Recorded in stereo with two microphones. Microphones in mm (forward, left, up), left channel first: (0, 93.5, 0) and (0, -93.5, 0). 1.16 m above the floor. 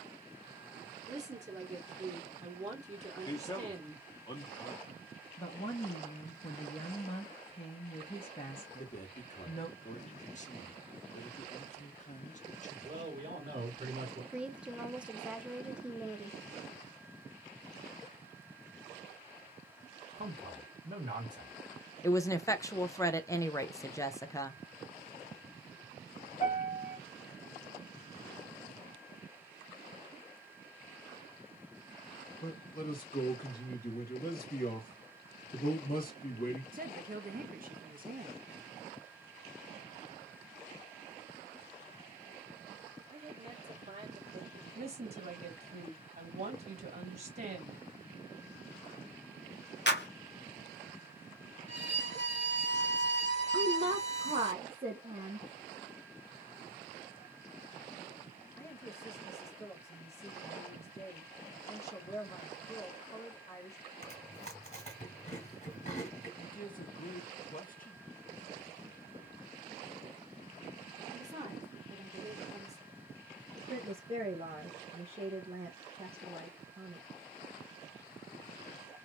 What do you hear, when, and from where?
1.1 s a woman speaking: 35° right (ahead or behind), 1.5 m
3.3 s a man speaking: 20° left (ahead or behind), 1.1 m
5.4 s a woman speaking: 30° left (ahead or behind), 1.0 m
8.7 s a man speaking: 40° left (ahead or behind), 1.2 m
12.8 s a man speaking: 45° right (ahead or behind), 1.8 m
14.3 s a woman speaking: 5° right (ahead or behind), 0.6 m
20.2 s a man speaking: 35° right (ahead or behind), 1.4 m
22.0 s a woman speaking: 15° left (ahead or behind), 0.6 m
26.4 s a piano: 40° left (ahead or behind), 1.6 m
32.4 s a man speaking: 50° left (ahead or behind), 1.2 m
36.7 s a woman speaking: 50° right (ahead or behind), 1.1 m
43.1 s a woman speaking: 40° right (ahead or behind), 1.5 m
44.8 s a woman speaking: 45° right (ahead or behind), 1.8 m
49.9 s a clap: 65° left (ahead or behind), 0.8 m
51.7 s a violin: 75° right (ahead or behind), 1.4 m
53.5 s a woman speaking: 30° right (ahead or behind), 0.9 m
58.6 s a woman speaking: 15° left (ahead or behind), 1.3 m
64.0 s chewing: 40° left (ahead or behind), 1.8 m
66.4 s a man speaking: 45° left (ahead or behind), 1.0 m
71.1 s a woman speaking: 35° right (ahead or behind), 1.5 m
73.6 s a woman speaking: 35° right (ahead or behind), 0.9 m